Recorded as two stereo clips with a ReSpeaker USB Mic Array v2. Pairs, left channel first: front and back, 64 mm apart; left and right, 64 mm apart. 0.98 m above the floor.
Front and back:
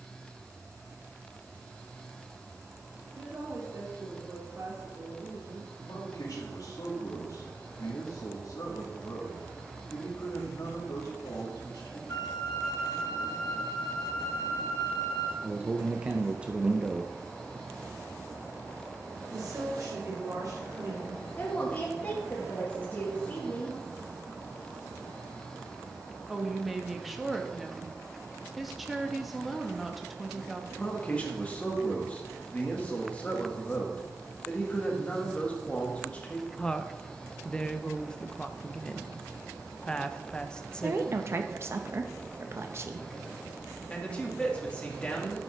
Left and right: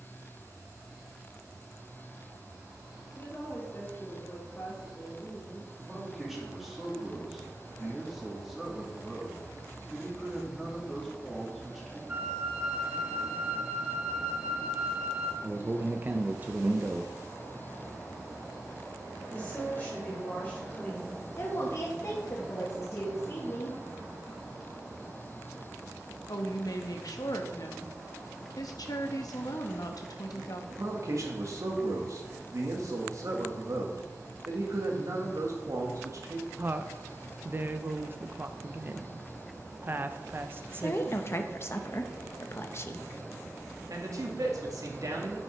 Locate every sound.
3.1 s a woman speaking: 140° left, 3 m
5.8 s a man speaking: 5° right, 2.5 m
12.1 s a flute: 20° right, 1.7 m
15.4 s a man speaking: 120° right, 0.6 m
19.3 s a woman speaking: 155° left, 4 m
21.4 s a woman speaking: 55° left, 1.7 m
26.3 s a woman speaking: 90° left, 1.1 m
30.7 s a man speaking: 65° right, 1.8 m
36.6 s a woman speaking: 70° right, 0.6 m
40.8 s a woman speaking: 135° left, 0.7 m
43.9 s a man speaking: 70° right, 1.7 m